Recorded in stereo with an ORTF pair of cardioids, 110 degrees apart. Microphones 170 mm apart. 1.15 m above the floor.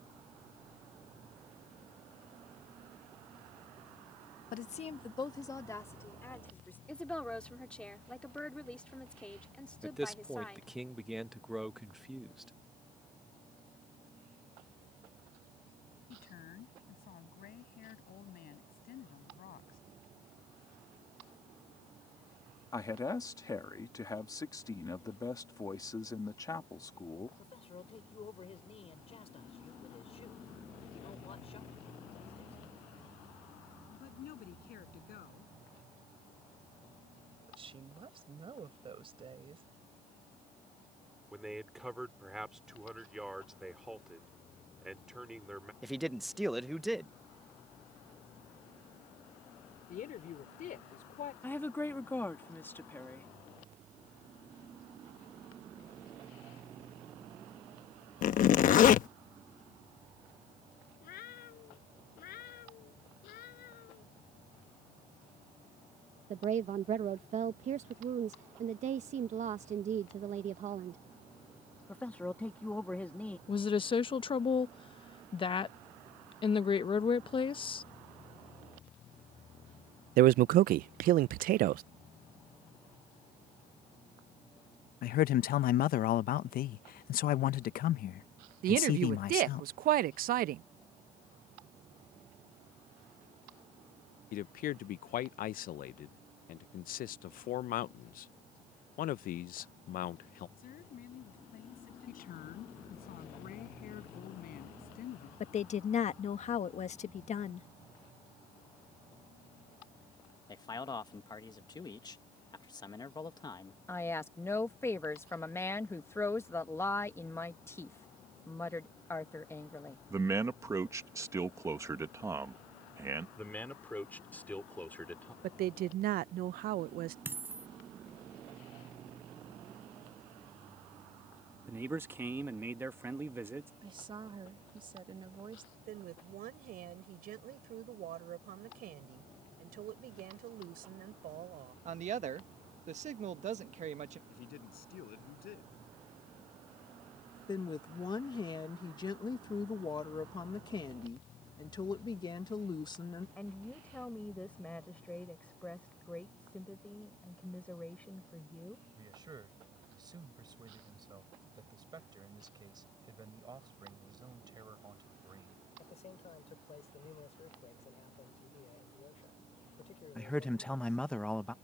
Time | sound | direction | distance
4.5 | a woman speaking | 60° left | ?
6.9 | a woman speaking | 5° left | ?
9.8 | a man speaking | straight ahead | ?
16.1 | a woman speaking | 65° left | ?
22.7 | a man speaking | 20° left | ?
27.4 | a man speaking | 40° left | ?
33.9 | a woman speaking | 70° left | ?
37.5 | a woman speaking | 35° right | ?
41.3 | a man speaking | 5° right | ?
45.8 | a man speaking | straight ahead | ?
49.9 | a woman speaking | 60° left | ?
51.4 | a woman speaking | 15° left | ?
58.2 | a zipper | 55° left | ?
61.0 | a cat meowing | 70° left | ?
66.3 | a woman speaking | 50° right | ?
71.9 | a man speaking | 10° left | ?
73.5 | a woman speaking | 30° left | ?
80.2 | a man speaking | 65° right | ?
85.0 | a man speaking | 65° left | ?
88.6 | a woman speaking | 65° right | ?
94.3 | a man speaking | 60° left | ?
100.6 | a woman speaking | 60° left | ?
102.1 | a woman speaking | 70° left | ?
105.4 | a woman speaking | 45° left | ?
110.5 | a man speaking | 25° left | ?
113.9 | a woman speaking | 15° left | ?
120.1 | a man speaking | 20° right | ?
123.4 | a man speaking | 10° left | ?
125.4 | a woman speaking | 70° right | ?
127.2 | a dropped coin | 15° right | ?
131.7 | a man speaking | 15° right | ?
133.8 | a woman speaking | 30° right | ?
135.9 | a woman speaking | 65° right | ?
141.8 | a woman speaking | 45° right | ?
144.3 | a man speaking | 70° left | ?
147.5 | a woman speaking | 30° left | ?
153.4 | a woman speaking | 10° left | ?
158.9 | a man speaking | 25° right | ?
165.8 | a man speaking | 40° left | ?
170.2 | a man speaking | 5° left | ?